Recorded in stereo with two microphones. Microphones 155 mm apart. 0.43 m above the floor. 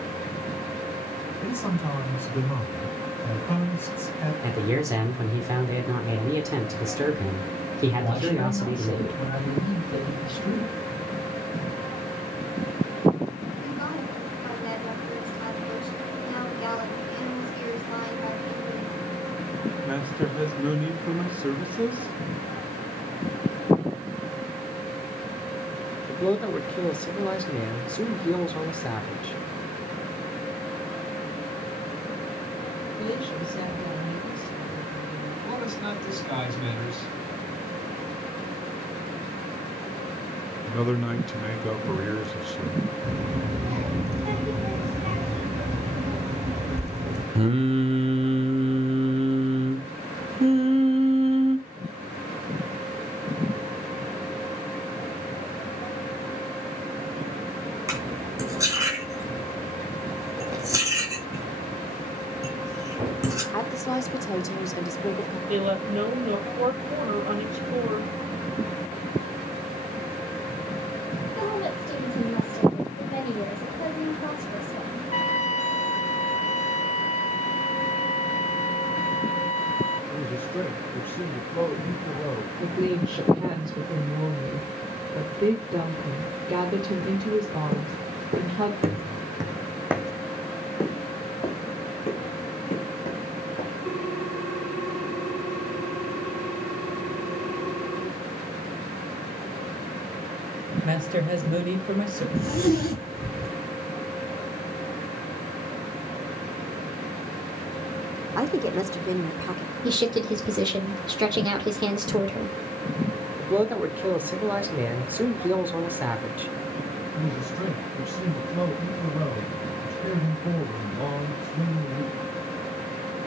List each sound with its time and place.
1.4 s a man speaking: 15° left (ahead or behind), 3 m
4.4 s a man speaking: 20° right (ahead or behind), 1.4 m
8.0 s a man speaking: 30° left (ahead or behind), 5 m
13.6 s a woman speaking: 30° left (ahead or behind), 5 m
19.9 s a man speaking: 10° right (ahead or behind), 1.1 m
26.1 s a man speaking: 10° left (ahead or behind), 0.7 m
33.0 s a woman speaking: 30° left (ahead or behind), 5 m
35.4 s a man speaking: 35° right (ahead or behind), 4.5 m
40.7 s a man speaking: centre (ahead or behind), 1.1 m
43.0 s a child speaking: 45° right (ahead or behind), 1.8 m
47.4 s singing: 40° right (ahead or behind), 0.7 m
57.9 s cutlery clinking: 20° right (ahead or behind), 2.5 m
63.5 s a woman speaking: 20° left (ahead or behind), 0.8 m
65.5 s a woman speaking: 55° right (ahead or behind), 2.5 m
71.4 s a woman speaking: 50° left (ahead or behind), 2 m
75.1 s a trumpet: 50° left (ahead or behind), 0.5 m
80.1 s a man speaking: 15° left (ahead or behind), 1.2 m
82.6 s a woman speaking: 30° right (ahead or behind), 1.5 m
87.7 s footsteps: 65° right (ahead or behind), 2.0 m; by 93.7 s 50° left (ahead or behind), 3.5 m
93.8 s a ringtone: centre (ahead or behind), 1.5 m
100.8 s a man speaking: 60° right (ahead or behind), 1.6 m
102.3 s a zipper: 75° left (ahead or behind), 1.7 m
108.3 s a woman speaking: 20° right (ahead or behind), 0.8 m
109.8 s a woman speaking: 30° right (ahead or behind), 1.1 m
113.4 s a man speaking: 10° right (ahead or behind), 1.0 m
117.2 s a man speaking: 20° left (ahead or behind), 4.5 m